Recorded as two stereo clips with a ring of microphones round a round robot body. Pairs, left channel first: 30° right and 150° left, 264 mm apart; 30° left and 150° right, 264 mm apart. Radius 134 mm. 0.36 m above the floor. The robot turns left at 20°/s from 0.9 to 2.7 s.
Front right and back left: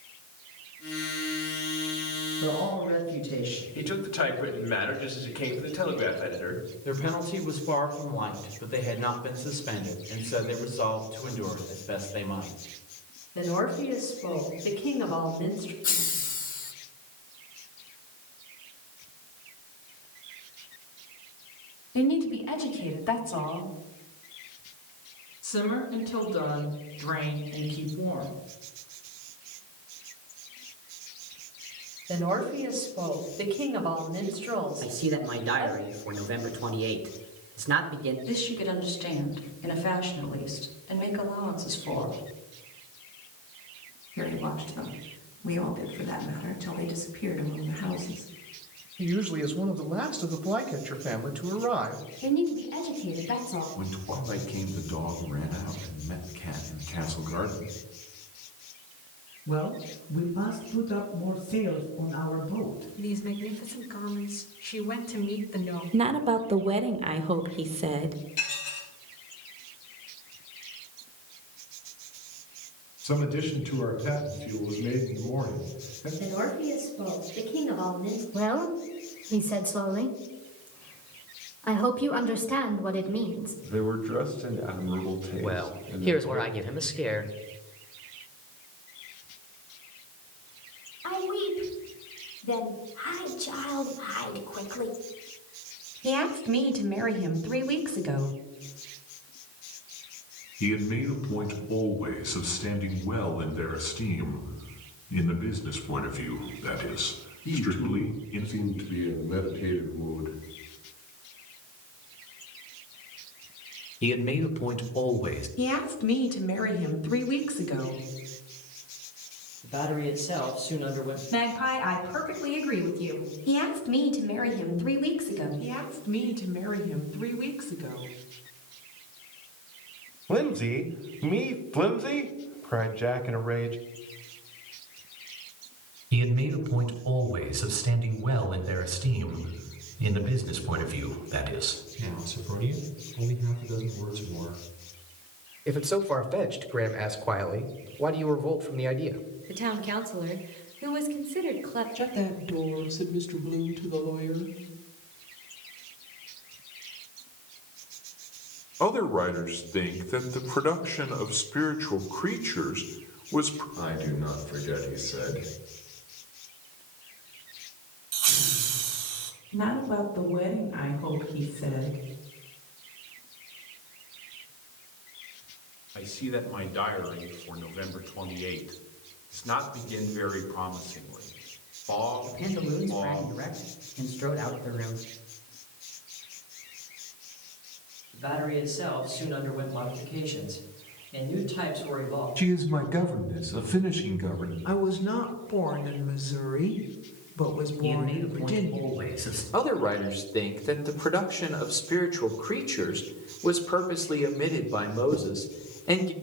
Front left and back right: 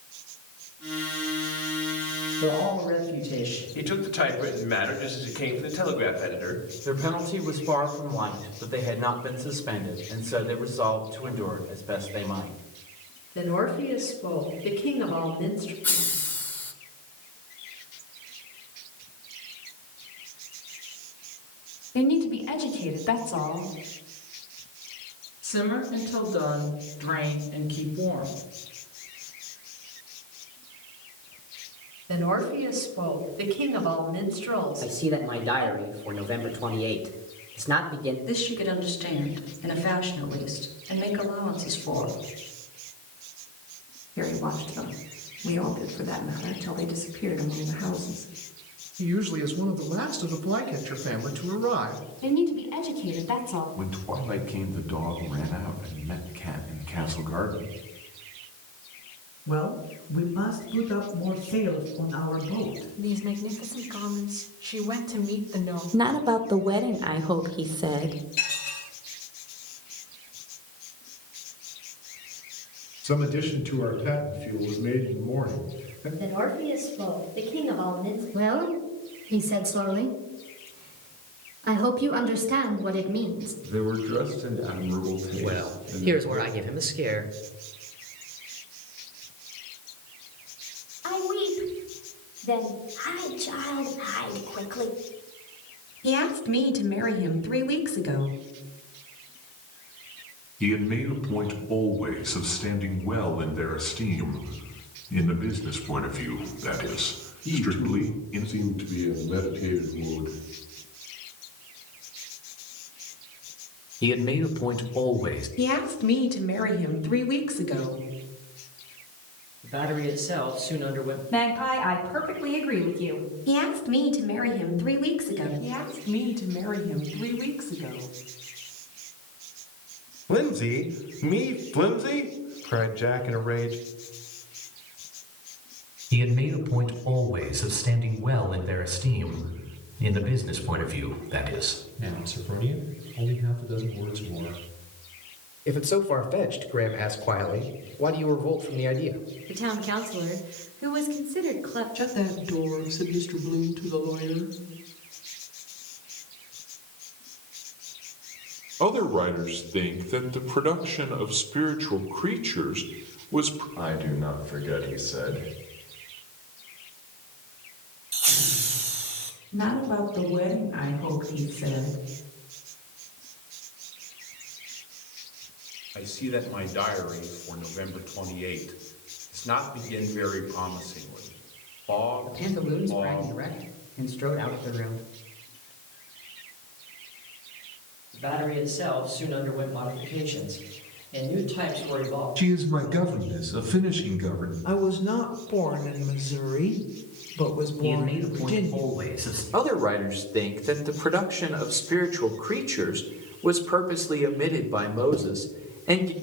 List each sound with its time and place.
2.4 s a man speaking: 40° right, 5 m; by 3.6 s 50° right, 5 m
3.8 s a man speaking: 15° right, 2.5 m
6.8 s a woman speaking: 75° right, 1.8 m
13.3 s a woman speaking: 20° right, 4 m
15.8 s laughter: 50° right, 1.1 m
21.9 s a woman speaking: 5° right, 1.9 m
25.4 s a woman speaking: 25° right, 4 m
32.1 s a woman speaking: 140° right, 2 m
34.8 s a man speaking: 140° left, 1.2 m
38.3 s a woman speaking: 10° right, 3 m
44.2 s a woman speaking: 50° right, 4.5 m
49.0 s a man speaking: 125° right, 1.6 m
52.2 s a woman speaking: 10° left, 2.5 m
53.8 s a man speaking: 65° right, 2.5 m
59.5 s a man speaking: 20° left, 2.5 m
63.0 s a woman speaking: 75° right, 1.6 m
65.9 s a woman speaking: 165° left, 0.8 m
68.4 s dishes clattering: 30° right, 5 m
73.0 s a man speaking: 25° right, 3.5 m
76.2 s a woman speaking: 75° right, 5.5 m
78.3 s a woman speaking: 110° right, 1.8 m
83.6 s a man speaking: 115° right, 1.9 m
85.4 s a man speaking: 115° right, 1.0 m
91.0 s a woman speaking: 15° right, 2.5 m
96.0 s a woman speaking: 55° left, 1.4 m
100.6 s a man speaking: 60° right, 3 m
107.5 s a man speaking: 35° right, 4 m
114.0 s a man speaking: 20° right, 1.1 m
115.6 s a woman speaking: 15° right, 1.8 m
119.6 s a man speaking: 95° right, 3 m
121.3 s a woman speaking: 55° right, 2 m
123.5 s a woman speaking: 5° right, 2.5 m
125.6 s a woman speaking: 50° right, 2.5 m
130.3 s a man speaking: 55° left, 1.2 m
136.1 s a man speaking: 160° left, 2.0 m
142.0 s a man speaking: 150° left, 2 m
145.7 s a man speaking: 65° left, 1.2 m
149.5 s a woman speaking: 165° right, 1.4 m
151.9 s a woman speaking: 30° left, 1.8 m
158.8 s a man speaking: 105° right, 1.0 m
163.8 s a man speaking: 65° right, 3.5 m
168.1 s laughter: 145° left, 2.0 m
169.5 s a woman speaking: 10° right, 3.5 m
175.9 s a man speaking: 15° right, 1.7 m
182.2 s a man speaking: 5° right, 1.6 m
188.1 s a man speaking: 85° right, 6 m
192.4 s a man speaking: 110° right, 2 m
194.7 s a woman speaking: 25° right, 1.1 m
197.8 s a man speaking: 65° right, 3.5 m
199.5 s a man speaking: 90° right, 1.2 m
205.1 s writing: 110° right, 1.9 m